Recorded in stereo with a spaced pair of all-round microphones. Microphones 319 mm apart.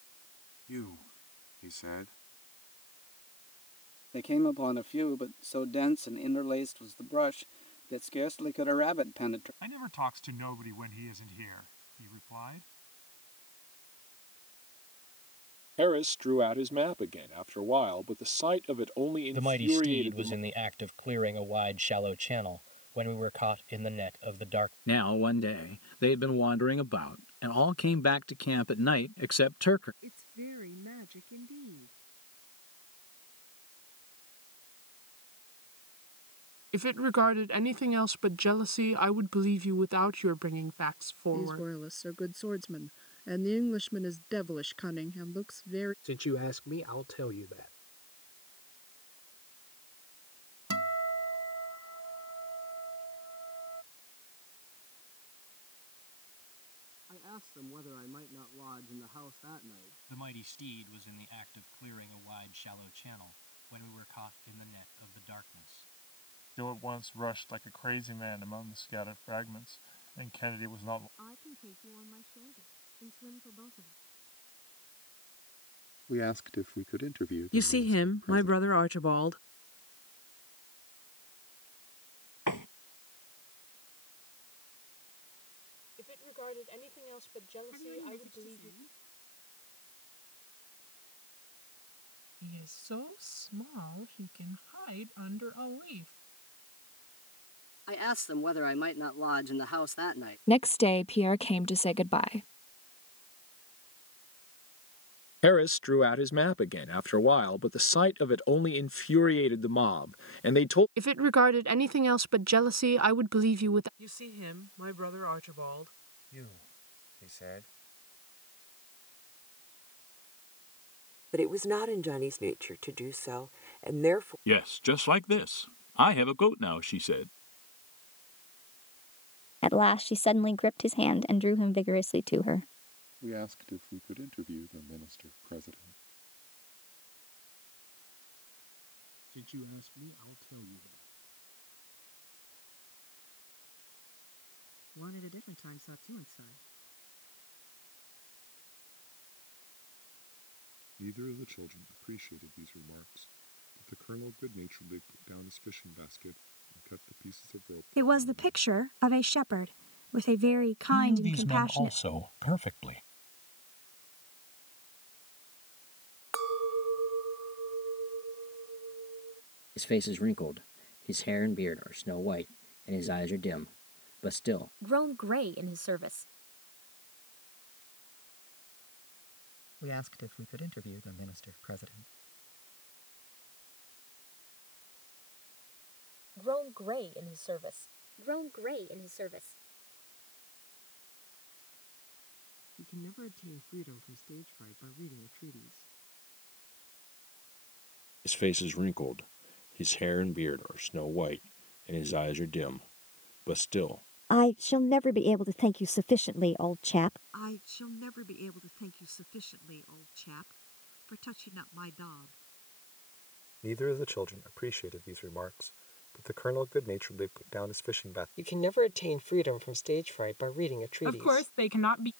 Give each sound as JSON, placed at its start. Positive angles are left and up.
{"t": 0.7, "sound": "a man speaking", "side_deg": 80}
{"t": 4.1, "sound": "a man speaking", "side_deg": 20}
{"t": 9.6, "sound": "a man speaking", "side_deg": -85}
{"t": 15.8, "sound": "a man speaking", "side_deg": -20}
{"t": 19.3, "sound": "a man speaking", "side_deg": -25}
{"t": 24.9, "sound": "a man speaking", "side_deg": 50}
{"t": 30.0, "sound": "a woman speaking", "side_deg": -85}
{"t": 36.7, "sound": "a woman speaking", "side_deg": -55}
{"t": 41.3, "sound": "a woman speaking", "side_deg": 0}
{"t": 46.0, "sound": "a man speaking", "side_deg": 50}
{"t": 50.7, "sound": "a guitar", "side_deg": -70}
{"t": 57.1, "sound": "a man speaking", "side_deg": -15}
{"t": 60.1, "sound": "a man speaking", "side_deg": 80}
{"t": 66.6, "sound": "a man speaking", "side_deg": 15}
{"t": 71.2, "sound": "a woman speaking", "side_deg": 0}
{"t": 76.1, "sound": "a man speaking", "side_deg": 35}
{"t": 77.5, "sound": "a woman speaking", "side_deg": 45}
{"t": 82.5, "sound": "a door slam", "side_deg": 75}
{"t": 86.0, "sound": "a woman speaking", "side_deg": 20}
{"t": 87.7, "sound": "a woman speaking", "side_deg": 65}
{"t": 92.4, "sound": "a woman speaking", "side_deg": -60}
{"t": 97.9, "sound": "a man speaking", "side_deg": 55}
{"t": 100.5, "sound": "a woman speaking", "side_deg": 20}
{"t": 105.4, "sound": "a man speaking", "side_deg": 45}
{"t": 111.0, "sound": "a woman speaking", "side_deg": -55}
{"t": 114.0, "sound": "a woman speaking", "side_deg": -55}
{"t": 116.3, "sound": "a man speaking", "side_deg": 35}
{"t": 121.3, "sound": "a woman speaking", "side_deg": -5}
{"t": 124.5, "sound": "a man speaking", "side_deg": 75}
{"t": 129.6, "sound": "a woman speaking", "side_deg": 20}
{"t": 133.2, "sound": "a man speaking", "side_deg": -25}
{"t": 139.3, "sound": "a man speaking", "side_deg": -85}
{"t": 144.9, "sound": "a man speaking", "side_deg": 75}
{"t": 151.0, "sound": "a man speaking", "side_deg": -70}
{"t": 158.0, "sound": "a woman speaking", "side_deg": -55}
{"t": 160.9, "sound": "a man speaking", "side_deg": 20}
{"t": 166.3, "sound": "a clink", "side_deg": -80}
{"t": 169.8, "sound": "a man speaking", "side_deg": 30}
{"t": 174.8, "sound": "a woman speaking", "side_deg": -50}
{"t": 179.8, "sound": "a man speaking", "side_deg": 50}
{"t": 186.4, "sound": "a woman speaking", "side_deg": -15}
{"t": 188.2, "sound": "a woman speaking", "side_deg": -35}
{"t": 192.8, "sound": "a man speaking", "side_deg": 45}
{"t": 198.2, "sound": "a man speaking", "side_deg": 25}
{"t": 204.3, "sound": "a woman speaking", "side_deg": 20}
{"t": 207.3, "sound": "a woman speaking", "side_deg": 55}
{"t": 213.6, "sound": "a man speaking", "side_deg": 5}
{"t": 218.4, "sound": "a man speaking", "side_deg": 20}
{"t": 221.1, "sound": "a woman speaking", "side_deg": 60}